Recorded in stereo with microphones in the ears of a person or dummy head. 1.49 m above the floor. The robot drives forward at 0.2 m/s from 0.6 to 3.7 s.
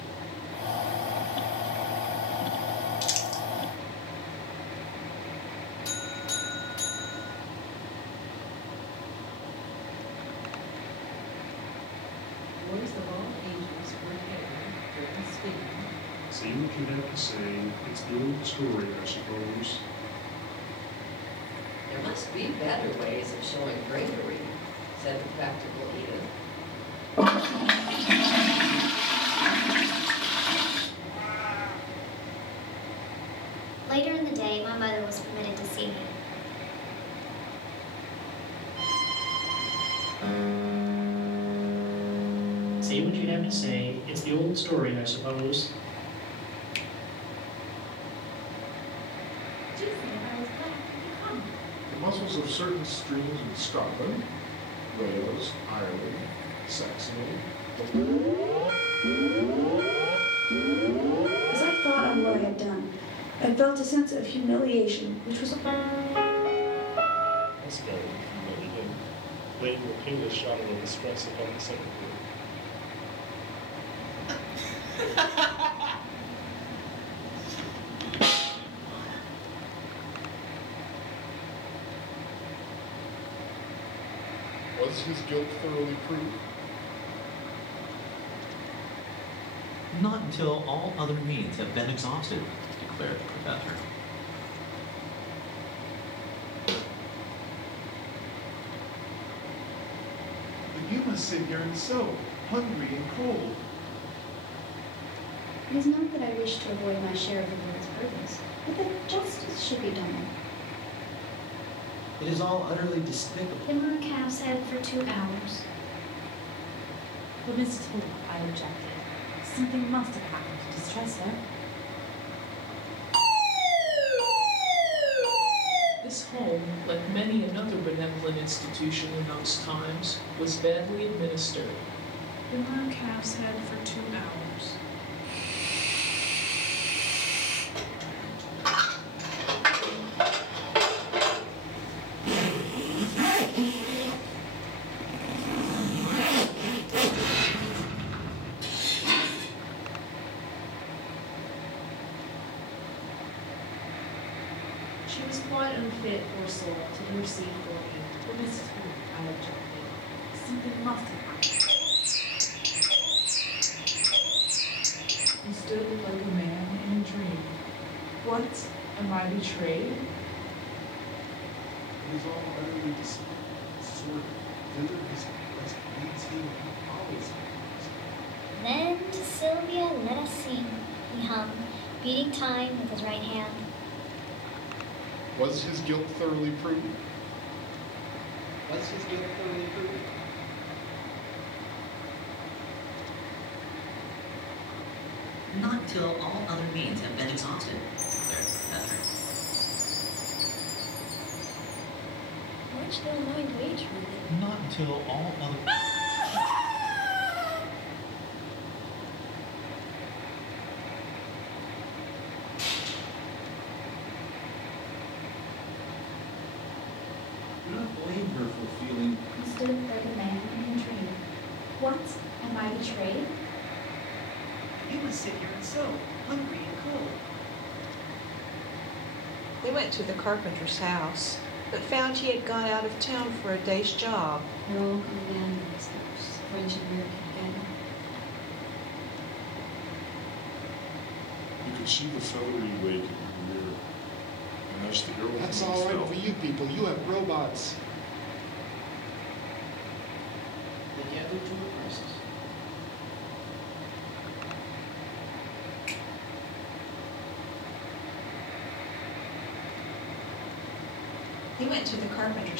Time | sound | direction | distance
3.0 | crumpling | 50° left (ahead or behind) | 0.6 m
5.8 | a buzzer | 15° left (ahead or behind) | 0.6 m
12.6 | a woman speaking | 85° right | 2 m
16.3 | a man speaking | 40° left (ahead or behind) | 2 m
21.9 | a woman speaking | 50° left (ahead or behind) | 1.6 m
27.2 | a toilet flushing | 5° left (ahead or behind) | 0.6 m
31.0 | a cat meowing | 20° left (ahead or behind) | 0.8 m
33.9 | a woman speaking | 70° left (ahead or behind) | 1.1 m
38.8 | a violin | 65° right (ahead or behind) | 2.5 m
40.2 | a piano | 75° right (ahead or behind) | 2.5 m
42.8 | a man speaking | 70° right (ahead or behind) | 2.5 m
46.8 | a finger snap | 55° left (ahead or behind) | 0.6 m
49.8 | a woman speaking | 85° right | 2 m
51.9 | a man speaking | 60° right (ahead or behind) | 2.0 m
57.9 | an alarm | 55° right (ahead or behind) | 1.9 m
61.5 | a woman speaking | 40° left (ahead or behind) | 1.9 m
65.6 | a piano | 15° right (ahead or behind) | 1.4 m
67.6 | a man speaking | 45° right (ahead or behind) | 0.8 m
74.0 | laughter | 35° right (ahead or behind) | 1.0 m
78.2 | a snare drum | 25° right (ahead or behind) | 0.7 m
84.8 | a man speaking | 40° left (ahead or behind) | 0.6 m
89.9 | a man speaking | 25° left (ahead or behind) | 0.7 m
96.7 | a snare drum | 55° right (ahead or behind) | 1.0 m
100.7 | a man speaking | 30° right (ahead or behind) | 1.0 m
105.7 | a woman speaking | 30° left (ahead or behind) | 1.4 m
112.2 | a man speaking | 25° left (ahead or behind) | 0.8 m
113.7 | a woman speaking | 40° left (ahead or behind) | 1.2 m
117.5 | a woman speaking | 30° right (ahead or behind) | 0.8 m
123.1 | a fire alarm | 65° right (ahead or behind) | 2 m
126.0 | a woman speaking | 70° right (ahead or behind) | 0.9 m
132.5 | a woman speaking | 75° left (ahead or behind) | 1.0 m
135.2 | a hiss | 65° right (ahead or behind) | 1.2 m
137.8 | a dropped coin | 55° right (ahead or behind) | 1.6 m
141.5 | a zipper | 35° right (ahead or behind) | 0.5 m
146.8 | a whoosh | 60° right (ahead or behind) | 2.5 m
148.6 | dishes clattering | 15° right (ahead or behind) | 1.1 m
155.1 | a woman speaking | 85° right | 1.7 m
158.3 | a woman speaking | 40° left (ahead or behind) | 1.5 m
161.4 | a bird | 45° right (ahead or behind) | 1.0 m
165.4 | a woman speaking | 15° left (ahead or behind) | 1.5 m
172.0 | a man speaking | 45° left (ahead or behind) | 2 m
178.6 | a woman speaking | 30° right (ahead or behind) | 0.7 m
185.4 | a man speaking | 60° right (ahead or behind) | 0.7 m
188.7 | a man speaking | 60° right (ahead or behind) | 0.7 m
195.5 | a man speaking | 80° left | 1.9 m
198.0 | a chime | 25° left (ahead or behind) | 0.7 m
202.7 | a woman speaking | 30° left (ahead or behind) | 0.6 m
204.3 | a man speaking | 30° left (ahead or behind) | 0.6 m
205.7 | laughter | centre (ahead or behind) | 0.9 m
212.6 | a gunshot | 75° left (ahead or behind) | 1.7 m
217.6 | a man speaking | 55° right (ahead or behind) | 1.2 m
219.4 | a woman speaking | 30° left (ahead or behind) | 1.6 m
224.8 | a man speaking | 70° right (ahead or behind) | 1.1 m
229.6 | a woman speaking | 15° right (ahead or behind) | 0.6 m
234.7 | a woman speaking | 35° right (ahead or behind) | 1.1 m
241.7 | a man speaking | 55° left (ahead or behind) | 0.9 m
245.3 | a man speaking | 45° right (ahead or behind) | 0.6 m
250.9 | a man speaking | 85° right | 2.5 m
255.9 | a finger snap | 10° left (ahead or behind) | 1.7 m
261.6 | a woman speaking | 80° left | 1.8 m